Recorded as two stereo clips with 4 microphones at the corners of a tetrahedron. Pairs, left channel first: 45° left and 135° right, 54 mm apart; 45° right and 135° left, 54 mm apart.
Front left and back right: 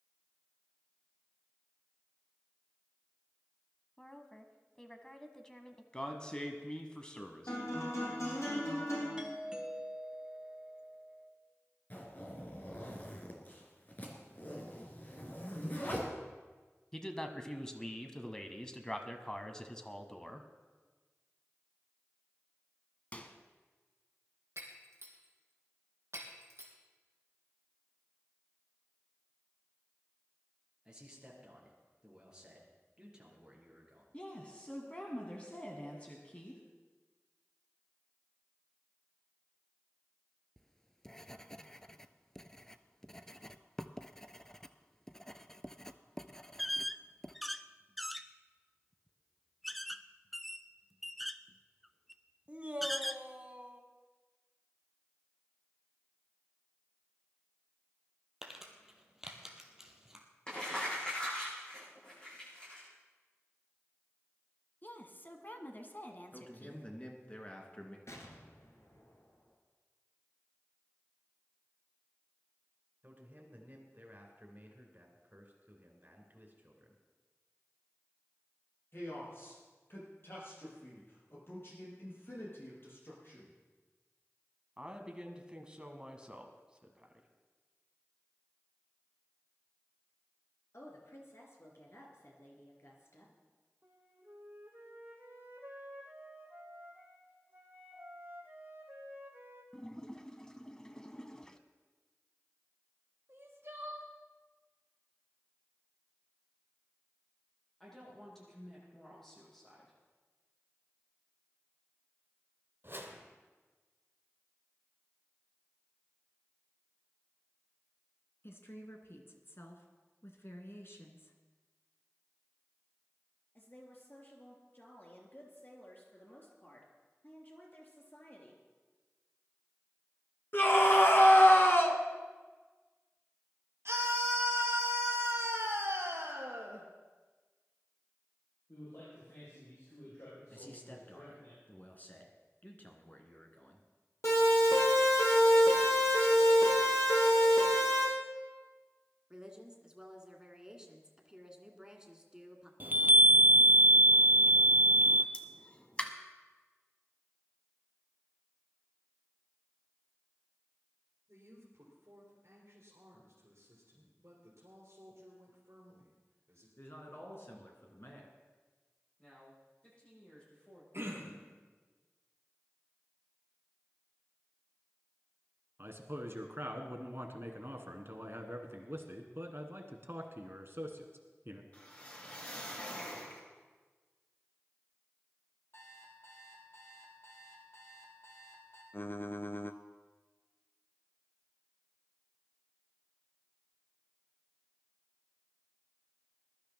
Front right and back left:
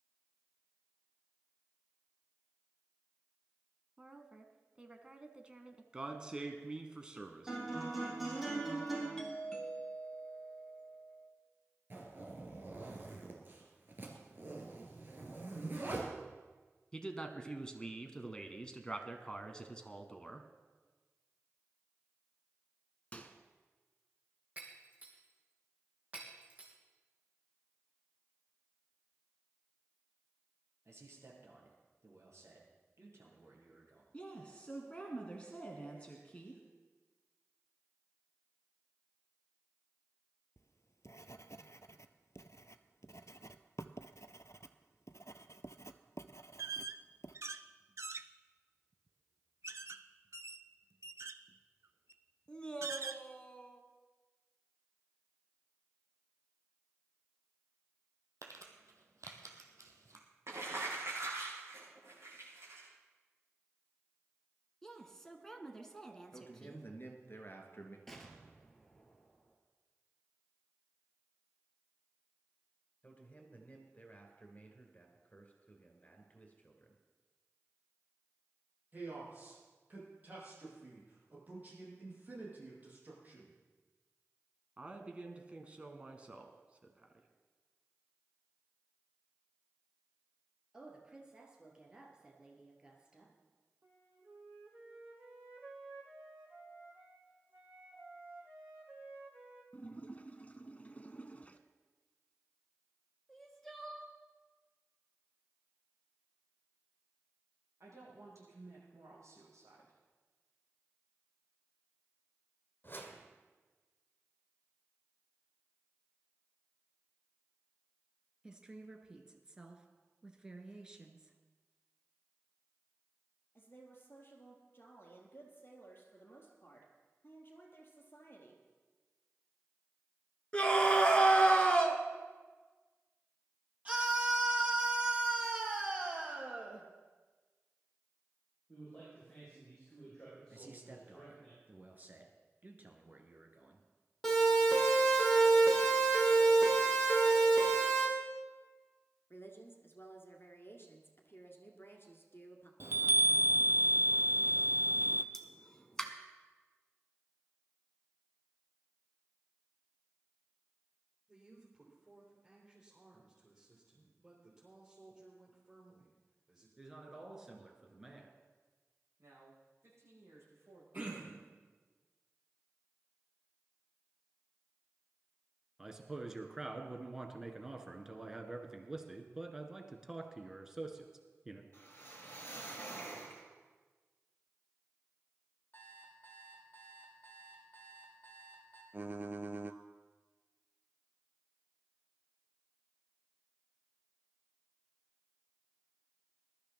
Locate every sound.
4.0 s a woman speaking: 100° left, 1.1 m
5.9 s a man speaking: 90° left, 1.0 m
7.5 s a guitar: 45° left, 7.5 m
9.2 s a doorbell: 80° right, 1.9 m
11.9 s a zipper: 95° left, 2.5 m
16.9 s a man speaking: 5° right, 1.1 m
23.1 s a microwave: 5° left, 1.0 m
24.6 s breaking glass: 165° right, 3 m
30.9 s a man speaking: 155° left, 4 m
34.1 s a woman speaking: 5° left, 1.5 m
40.6 s writing: 35° right, 0.6 m
46.6 s a squeak: 135° left, 0.5 m
52.5 s a man speaking: 95° right, 1.2 m
58.4 s crumpling: 145° left, 1.9 m
60.5 s crumpling: 115° left, 8 m
64.8 s a woman speaking: 30° left, 1.3 m
66.3 s a man speaking: 10° right, 2.5 m
68.1 s an explosion: 40° left, 1.9 m
73.0 s a man speaking: 100° right, 2 m
78.9 s a man speaking: 85° left, 6.5 m
84.8 s a woman speaking: 170° left, 1.4 m
90.7 s a woman speaking: 65° left, 3.5 m
93.8 s a flute: 175° right, 2.5 m
99.7 s a splash: 20° right, 0.7 m
103.3 s crying: 135° right, 2.5 m
107.8 s a woman speaking: 130° left, 7 m
112.8 s a whoosh: 90° right, 1.7 m
118.4 s a woman speaking: 65° left, 1.9 m
123.5 s a woman speaking: straight ahead, 3.5 m
130.5 s a scream: 20° left, 2.0 m
133.8 s a scream: 160° right, 3.5 m
138.7 s a man speaking: 30° left, 8 m
140.5 s a man speaking: 90° left, 2 m
144.2 s a siren: 35° left, 5.5 m; by 148.0 s 40° left, 8.5 m
149.3 s a woman speaking: 60° right, 1.8 m
152.8 s a chime: 175° left, 0.8 m
155.3 s a pop: 20° left, 1.1 m
161.3 s a man speaking: 145° right, 3.5 m
166.8 s a man speaking: 60° left, 2.5 m
169.2 s a man speaking: 115° left, 7.5 m
170.9 s throat clearing: 170° right, 4 m
175.8 s a man speaking: 145° right, 1.6 m
181.7 s a whoosh: 5° right, 3 m
185.7 s an alarm clock: 10° left, 2.5 m
188.9 s typing on a keyboard: 85° left, 0.6 m